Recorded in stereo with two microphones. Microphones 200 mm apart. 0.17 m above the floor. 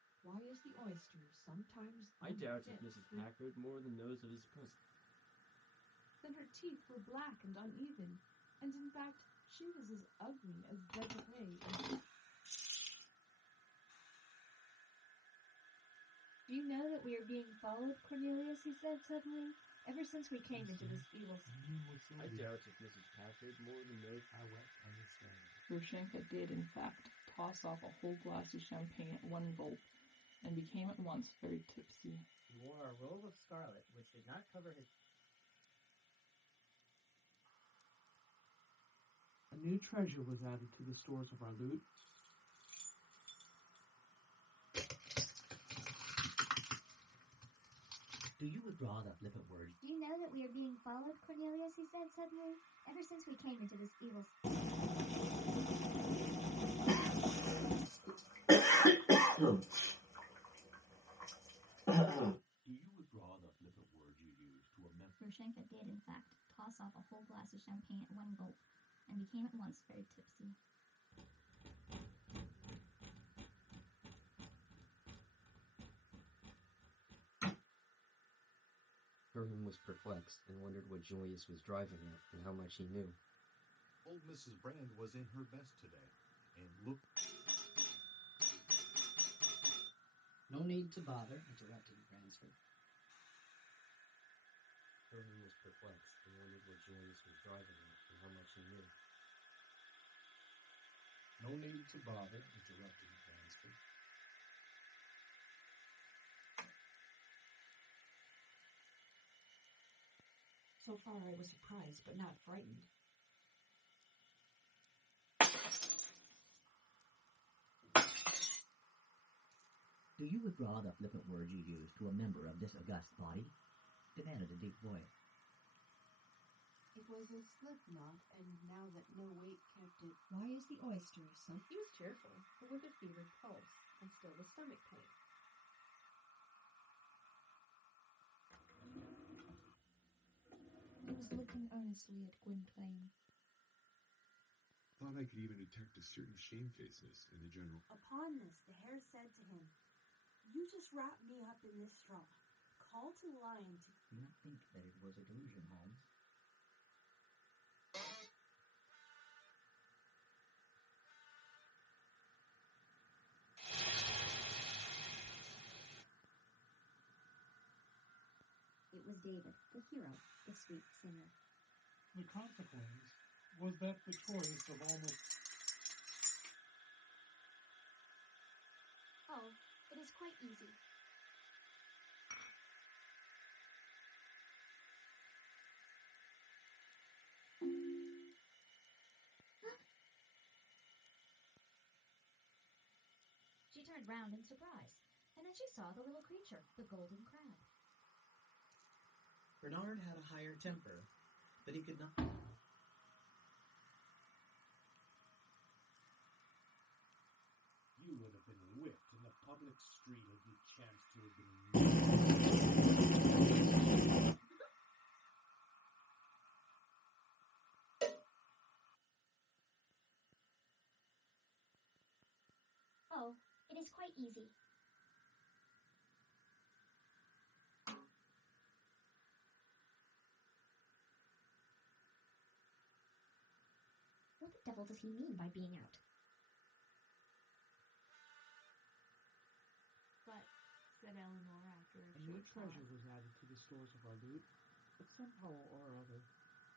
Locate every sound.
0.2 s a woman speaking: 30° right (ahead or behind), 1.4 m; by 3.2 s 35° left (ahead or behind), 1.5 m
2.2 s a man speaking: 5° left (ahead or behind), 1.4 m
6.2 s a woman speaking: 15° right (ahead or behind), 1.8 m
10.9 s chewing: 5° left (ahead or behind), 1.3 m
12.4 s a dropped coin: 30° left (ahead or behind), 1.1 m
16.5 s a woman speaking: 35° right (ahead or behind), 1.2 m
20.5 s a man speaking: 25° left (ahead or behind), 1.6 m
22.2 s a man speaking: 5° right (ahead or behind), 1.2 m
24.3 s a man speaking: 15° right (ahead or behind), 1.2 m
25.7 s a woman speaking: 30° left (ahead or behind), 1.2 m
32.5 s a man speaking: 15° right (ahead or behind), 1.7 m
39.5 s a woman speaking: 10° right (ahead or behind), 1.2 m
42.0 s keys jangling: 25° left (ahead or behind), 0.8 m
44.7 s tearing paper: centre (ahead or behind), 1.5 m
48.4 s a man speaking: 25° right (ahead or behind), 1.6 m
49.8 s a woman speaking: 15° left (ahead or behind), 1.2 m
54.4 s boiling: 35° left (ahead or behind), 0.6 m
56.9 s a cough: 15° left (ahead or behind), 1.1 m
62.6 s a man speaking: 30° left (ahead or behind), 1.3 m
65.2 s a woman speaking: 5° left (ahead or behind), 1.6 m
71.1 s a rattle: 30° right (ahead or behind), 0.7 m
77.4 s a door slam: 5° left (ahead or behind), 1.6 m
79.3 s a man speaking: 5° left (ahead or behind), 1.3 m
84.0 s a man speaking: centre (ahead or behind), 1.4 m
87.2 s a doorbell: 5° right (ahead or behind), 1.5 m
90.5 s a man speaking: 5° left (ahead or behind), 1.8 m
95.1 s a man speaking: 30° right (ahead or behind), 1.4 m
101.4 s a man speaking: 20° right (ahead or behind), 1.2 m
106.6 s tapping: 30° right (ahead or behind), 1.4 m
110.8 s a woman speaking: 30° right (ahead or behind), 1.8 m
115.4 s breaking glass: 5° right (ahead or behind), 0.8 m
120.2 s a man speaking: 40° right (ahead or behind), 1.6 m
127.0 s a woman speaking: 20° right (ahead or behind), 1.1 m
130.3 s a woman speaking: 35° right (ahead or behind), 1.8 m
131.7 s a woman speaking: 25° right (ahead or behind), 1.1 m
138.5 s a drawer: 10° right (ahead or behind), 0.8 m
141.1 s a woman speaking: 20° right (ahead or behind), 1.2 m
145.0 s a man speaking: 15° right (ahead or behind), 1.9 m
147.9 s a woman speaking: 30° right (ahead or behind), 1.5 m
154.1 s a man speaking: 15° left (ahead or behind), 1.8 m
157.9 s a cupboard door: centre (ahead or behind), 1.3 m
163.6 s a splash: 30° right (ahead or behind), 0.7 m
168.9 s a woman speaking: 15° right (ahead or behind), 1.7 m
172.1 s a man speaking: 20° left (ahead or behind), 1.2 m
174.1 s cutlery clinking: 5° right (ahead or behind), 0.7 m
179.3 s a woman speaking: centre (ahead or behind), 1.1 m
182.3 s dishes clattering: 20° right (ahead or behind), 1.2 m
187.6 s a ringtone: 30° left (ahead or behind), 0.6 m
189.6 s a gasp: 25° left (ahead or behind), 0.7 m
193.7 s a woman speaking: 5° left (ahead or behind), 1.9 m
199.6 s a man speaking: 30° right (ahead or behind), 1.2 m
202.2 s a door slam: 20° left (ahead or behind), 1.5 m
208.0 s a man speaking: 35° left (ahead or behind), 1.2 m
211.7 s boiling: 45° left (ahead or behind), 0.6 m
214.4 s a giggle: 5° right (ahead or behind), 0.9 m
218.0 s a cowbell: 5° left (ahead or behind), 1.4 m
223.1 s a woman speaking: 30° left (ahead or behind), 1.4 m
227.9 s a snare drum: 15° left (ahead or behind), 1.7 m
234.4 s a woman speaking: 35° left (ahead or behind), 1.4 m
240.3 s a woman speaking: centre (ahead or behind), 1.8 m
242.1 s a woman speaking: 25° right (ahead or behind), 1.5 m